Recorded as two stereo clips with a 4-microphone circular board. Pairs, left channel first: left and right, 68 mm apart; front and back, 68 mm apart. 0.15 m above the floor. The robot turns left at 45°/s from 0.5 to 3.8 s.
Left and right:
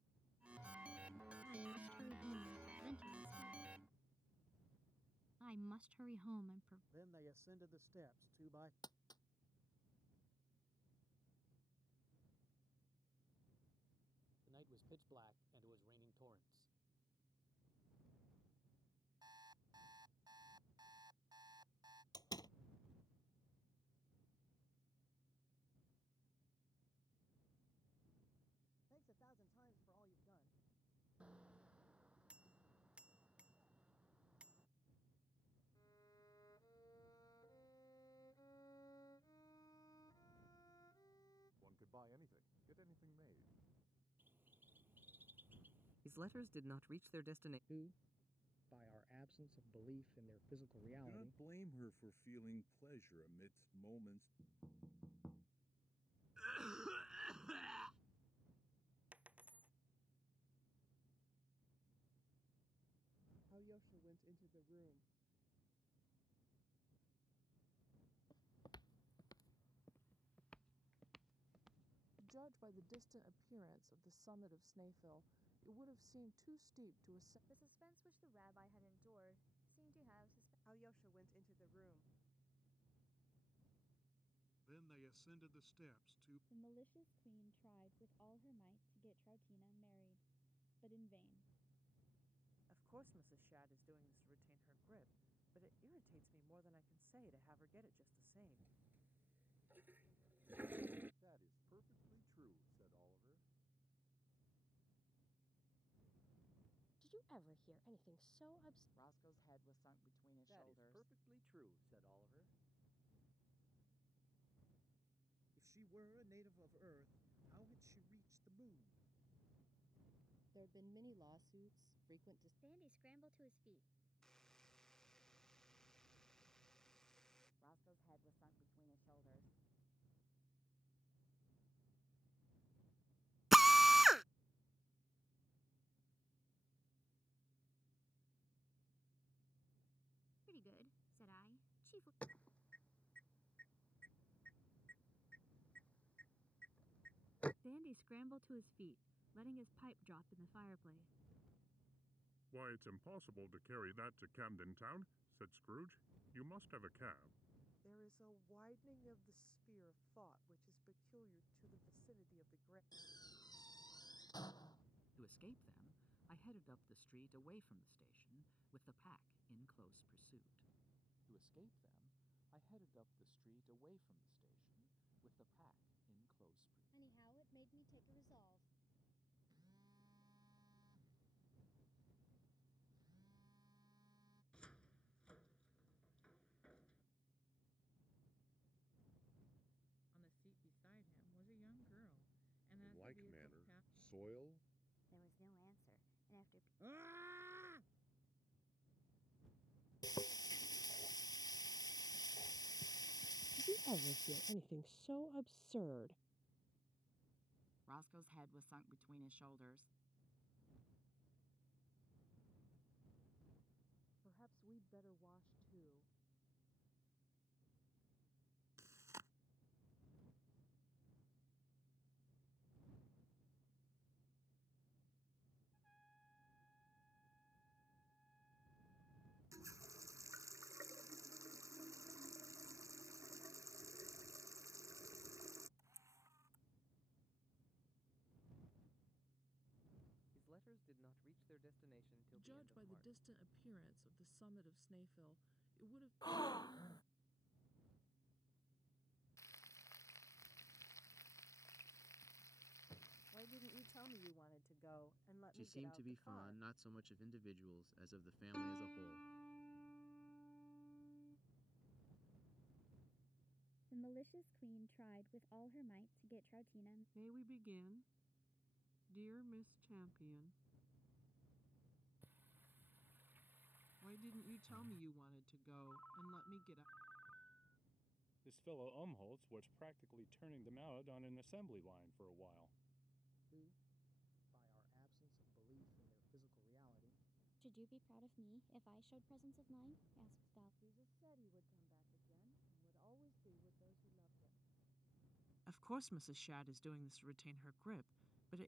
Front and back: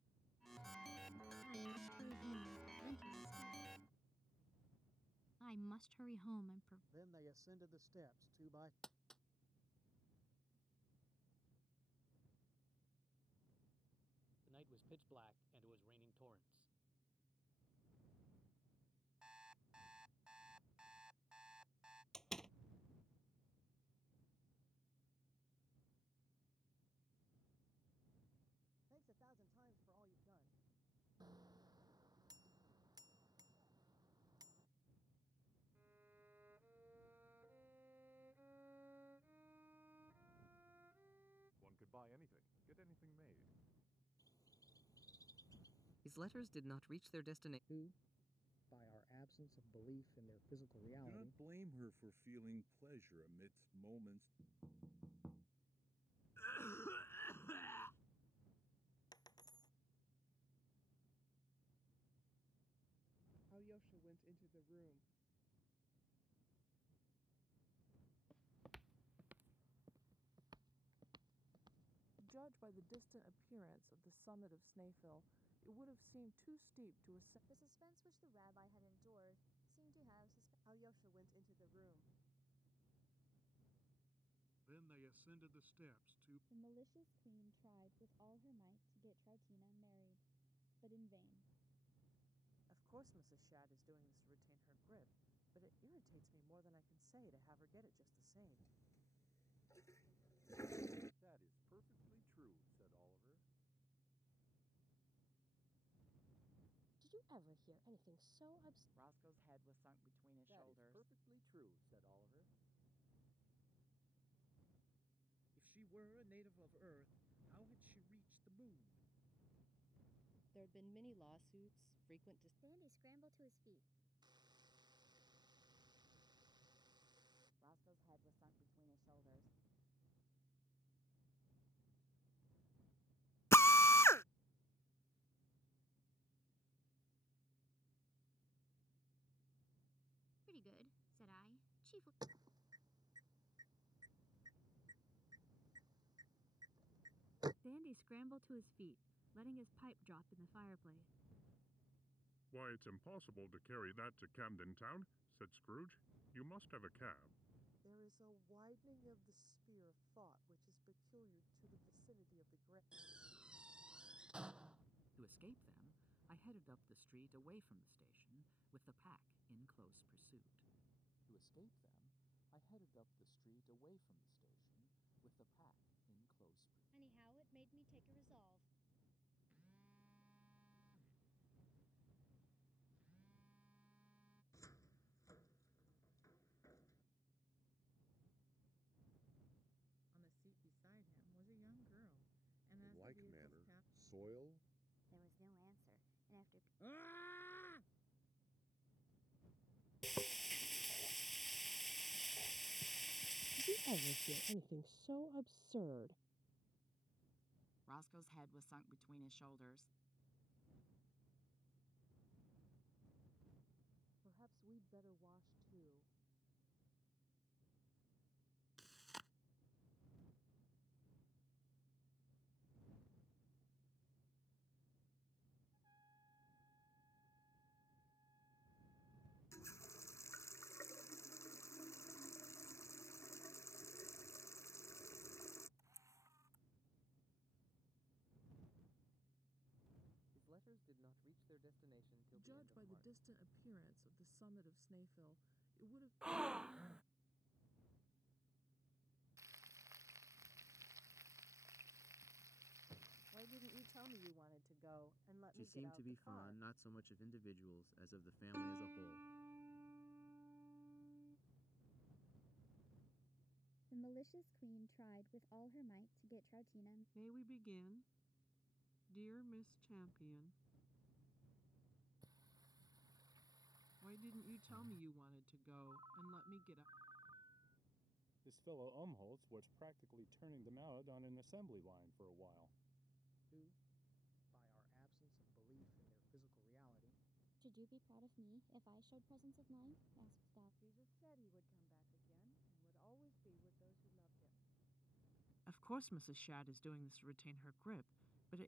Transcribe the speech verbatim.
I am hurrying as entering school. I must hurry home and pre- Then they ascended the steps, two by... The night was pitch black, and it was raining torrents. Thanks a thousand times for all you've done. One could buy anything, get anything made. These letters did not reach their destination. Who, by our absence of belief in their physical reality... Do not blame her for feeling pleasure amidst moments... Alyosha went into the room. To judge by the distant appearance of the summit of Snaefell, it would have seemed too steep to ascend. The suspense which the rabbi had endured seemed to have suspended. Alyosha went into the room. Then they ascended the steps to... The malicious queen tried with all her might to get Troutina married, but in vain. Of course Missus Shadd is doing this to retain her grip, but it irritates me more than I can say to have her get it just the same. That is perfectly true, said Oliver. Did you ever hear anything so absurd? Roscoe's head was sunk between his that shoulders. That is perfectly true, said Oliver. If she were a native of Earth, how had she reached the moon? There had been many lawsuits, frequent dis- Then he scrambled to his feet. Roscoe's head was sunk between his shoulders. Pretty good, said I. Chiefly... Sandy scrambled to his feet, letting his pipe drop in the fireplace. Why, it's impossible to carry that to Camden Town, said Scrooge. You must have a cab. There is a widening of the sphere of thought which is peculiar to the vicinity of the grave. To escape them, I headed up the street away from the station, with the pack in close pursuit. To escape them, I headed up the street away from the station, with the pack in close pursuit. Anyhow, it made me take a resolve. On the seat beside him was a young girl, and as in like manner, passed, soil. There was no answer, and after. Ah! Did you ever hear anything so absurd? Roscoe's head was sunk between his shoulders. Perhaps we'd better wash too. Letters did not reach their destination until the end of March. Judged by the distant appearance of the summit of Snaefell, it would have... Why didn't you tell me you wanted to go and let me get out the car? She seemed to be fond not so much of individuals as of the family as a whole. The malicious queen tried with all her might to get Troutina. May we begin? Dear Miss Champion, why didn't you tell me you wanted to go and let me get up? This fellow Umholtz was practically turning them out on an assembly line for a while. Who, by our absence of belief in their physical reality... Should you be proud of me if I showed presence of mind? asked Stout. Jesus said he would come back again and would always be with those who loved him. Of course Missus Shadd is doing this to retain her grip, but it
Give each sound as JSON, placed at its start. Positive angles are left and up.
{"t": 1.4, "sound": "a woman speaking", "azimuth_deg": 50}
{"t": 5.4, "sound": "a woman speaking", "azimuth_deg": -60}
{"t": 6.9, "sound": "a man speaking", "azimuth_deg": -140}
{"t": 8.8, "sound": "crumpling", "azimuth_deg": 80}
{"t": 14.5, "sound": "a man speaking", "azimuth_deg": -110}
{"t": 19.2, "sound": "an alarm clock", "azimuth_deg": -100}
{"t": 22.1, "sound": "a door slam", "azimuth_deg": 85}
{"t": 28.9, "sound": "a man speaking", "azimuth_deg": 135}
{"t": 31.2, "sound": "a bicycle bell", "azimuth_deg": -165}
{"t": 35.8, "sound": "a violin", "azimuth_deg": 115}
{"t": 41.6, "sound": "a man speaking", "azimuth_deg": -105}
{"t": 44.2, "sound": "a bird", "azimuth_deg": -30}
{"t": 46.0, "sound": "a man speaking", "azimuth_deg": -85}
{"t": 47.7, "sound": "a man speaking", "azimuth_deg": -15}
{"t": 51.0, "sound": "a man speaking", "azimuth_deg": 135}
{"t": 54.4, "sound": "knocking", "azimuth_deg": 90}
{"t": 56.4, "sound": "a cough", "azimuth_deg": -15}
{"t": 59.1, "sound": "a dropped coin", "azimuth_deg": -20}
{"t": 63.5, "sound": "a woman speaking", "azimuth_deg": -105}
{"t": 68.3, "sound": "footsteps", "azimuth_deg": 75}
{"t": 72.2, "sound": "a woman speaking", "azimuth_deg": -120}
{"t": 77.5, "sound": "a woman speaking", "azimuth_deg": -160}
{"t": 80.7, "sound": "a woman speaking", "azimuth_deg": 170}
{"t": 84.7, "sound": "a man speaking", "azimuth_deg": 175}
{"t": 86.5, "sound": "a woman speaking", "azimuth_deg": 155}
{"t": 92.7, "sound": "a woman speaking", "azimuth_deg": -150}
{"t": 98.4, "sound": "a toilet flushing", "azimuth_deg": -30}
{"t": 101.2, "sound": "a man speaking", "azimuth_deg": -120}
{"t": 107.0, "sound": "a woman speaking", "azimuth_deg": 170}
{"t": 109.0, "sound": "a woman speaking", "azimuth_deg": 120}
{"t": 110.5, "sound": "a man speaking", "azimuth_deg": -170}
{"t": 115.6, "sound": "a man speaking", "azimuth_deg": -115}
{"t": 120.5, "sound": "a woman speaking", "azimuth_deg": -85}
{"t": 122.6, "sound": "a woman speaking", "azimuth_deg": -160}
{"t": 124.2, "sound": "a buzzer", "azimuth_deg": 175}
{"t": 127.6, "sound": "a woman speaking", "azimuth_deg": 155}
{"t": 133.5, "sound": "a drill", "azimuth_deg": -5}
{"t": 140.5, "sound": "a woman speaking", "azimuth_deg": 70}
{"t": 142.2, "sound": "an alarm", "azimuth_deg": 160}
{"t": 147.6, "sound": "a woman speaking", "azimuth_deg": -135}
{"t": 152.5, "sound": "a man speaking", "azimuth_deg": -55}
{"t": 157.8, "sound": "a woman speaking", "azimuth_deg": 165}
{"t": 162.9, "sound": "a door slam", "azimuth_deg": 105}
{"t": 165.2, "sound": "a man speaking", "azimuth_deg": 140}
{"t": 171.3, "sound": "a man speaking", "azimuth_deg": -15}
{"t": 176.9, "sound": "a woman speaking", "azimuth_deg": 100}
{"t": 179.5, "sound": "a phone buzzing", "azimuth_deg": -110}
{"t": 184.5, "sound": "a cupboard door", "azimuth_deg": 15}
{"t": 190.1, "sound": "a woman speaking", "azimuth_deg": 155}
{"t": 192.8, "sound": "a man speaking", "azimuth_deg": 165}
{"t": 195.1, "sound": "a woman speaking", "azimuth_deg": 135}
{"t": 196.8, "sound": "a scream", "azimuth_deg": -50}
{"t": 200.0, "sound": "frying", "azimuth_deg": 90}
{"t": 203.5, "sound": "a woman speaking", "azimuth_deg": 175}
{"t": 207.9, "sound": "a woman speaking", "azimuth_deg": -65}
{"t": 214.2, "sound": "a woman speaking", "azimuth_deg": 160}
{"t": 218.8, "sound": "chewing", "azimuth_deg": -90}
{"t": 225.7, "sound": "a trumpet", "azimuth_deg": 180}
{"t": 229.5, "sound": "a running tap", "azimuth_deg": -50}
{"t": 235.8, "sound": "a camera shutter", "azimuth_deg": -135}
{"t": 240.3, "sound": "a man speaking", "azimuth_deg": 175}
{"t": 242.3, "sound": "a woman speaking", "azimuth_deg": 180}
{"t": 246.2, "sound": "a gasp", "azimuth_deg": 100}
{"t": 249.4, "sound": "frying", "azimuth_deg": 135}
{"t": 253.3, "sound": "a woman speaking", "azimuth_deg": 140}
{"t": 255.5, "sound": "a man speaking", "azimuth_deg": -10}
{"t": 258.5, "sound": "a piano", "azimuth_deg": 155}
{"t": 263.9, "sound": "a woman speaking", "azimuth_deg": 30}
{"t": 267.1, "sound": "a woman speaking", "azimuth_deg": -55}
{"t": 272.2, "sound": "singing", "azimuth_deg": -150}
{"t": 274.0, "sound": "a woman speaking", "azimuth_deg": 150}
{"t": 275.9, "sound": "a ringtone", "azimuth_deg": 165}
{"t": 278.4, "sound": "a man speaking", "azimuth_deg": 170}
{"t": 283.5, "sound": "a man speaking", "azimuth_deg": -100}
{"t": 287.6, "sound": "a woman speaking", "azimuth_deg": 175}
{"t": 290.8, "sound": "a woman speaking", "azimuth_deg": -75}
{"t": 295.7, "sound": "a woman speaking", "azimuth_deg": -10}